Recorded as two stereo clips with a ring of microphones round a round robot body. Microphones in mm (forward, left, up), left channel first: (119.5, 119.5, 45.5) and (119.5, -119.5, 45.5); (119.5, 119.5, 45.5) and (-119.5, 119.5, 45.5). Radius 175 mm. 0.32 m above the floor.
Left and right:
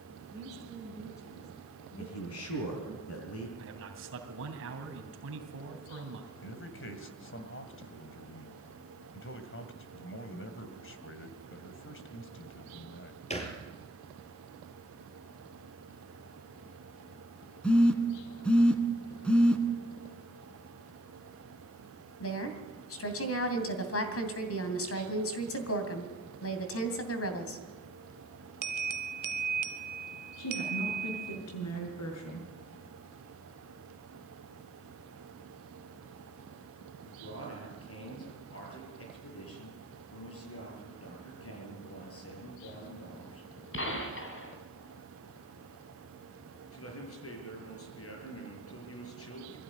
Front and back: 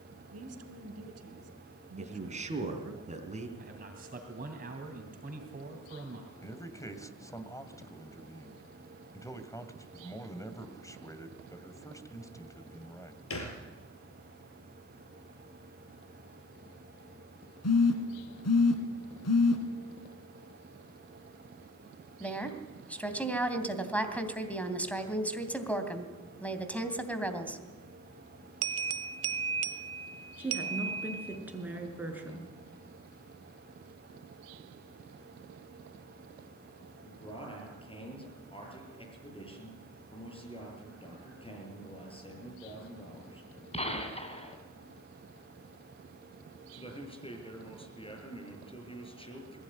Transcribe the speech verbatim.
Yet he was sure that Lee... I have not slept one hour in twenty-four for a month. In every case, some obstacle intervened, until the Countess was more than ever persuaded that her first instinct had been right. There, stretching out into the flat country beyond the straggling streets of Gorkum, lay the tents of the rebels. She had not been fit to marry Bertram. Brought out Kane's Arctic expedition, from which he offered Doctor Kane the last seventy thousand dollars. She let him stay there most of the afternoon until he was chilled to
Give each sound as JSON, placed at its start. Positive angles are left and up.
{"t": 0.3, "sound": "a woman speaking", "azimuth_deg": 170, "distance_m": 3.5}
{"t": 2.0, "sound": "a man speaking", "azimuth_deg": 120, "distance_m": 3.5}
{"t": 3.6, "sound": "a man speaking", "azimuth_deg": -120, "distance_m": 2.5}
{"t": 6.4, "sound": "a man speaking", "azimuth_deg": 75, "distance_m": 2.5}
{"t": 13.3, "sound": "a thud", "azimuth_deg": 25, "distance_m": 4.5}
{"t": 17.6, "sound": "a phone buzzing", "azimuth_deg": 5, "distance_m": 2.5}
{"t": 22.2, "sound": "a woman speaking", "azimuth_deg": 85, "distance_m": 3.0}
{"t": 28.6, "sound": "a bell", "azimuth_deg": -145, "distance_m": 0.5}
{"t": 30.4, "sound": "a woman speaking", "azimuth_deg": 95, "distance_m": 6.0}
{"t": 37.0, "sound": "a man speaking", "azimuth_deg": 65, "distance_m": 9.5}
{"t": 43.7, "sound": "a gunshot", "azimuth_deg": 65, "distance_m": 3.5}
{"t": 46.7, "sound": "a man speaking", "azimuth_deg": 65, "distance_m": 6.0}